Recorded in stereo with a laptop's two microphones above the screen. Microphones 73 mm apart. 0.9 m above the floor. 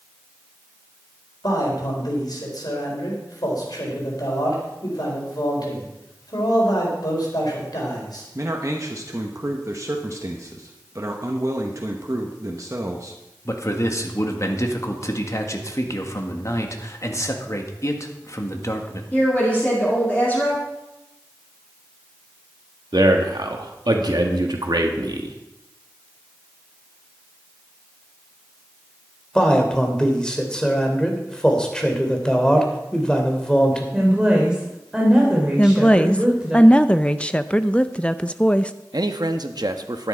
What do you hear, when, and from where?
1.4 s a man speaking: 70° left (ahead or behind), 4 m
8.3 s a man speaking: 45° right (ahead or behind), 1.0 m
13.4 s a man speaking: 45° left (ahead or behind), 1.7 m
19.1 s a woman speaking: 25° left (ahead or behind), 2.5 m
22.9 s a man speaking: 70° right (ahead or behind), 1.4 m
29.4 s a man speaking: 10° left (ahead or behind), 2.5 m
33.9 s a woman speaking: 10° right (ahead or behind), 3 m
35.6 s a woman speaking: 15° left (ahead or behind), 0.5 m
38.9 s a man speaking: 65° right (ahead or behind), 1.0 m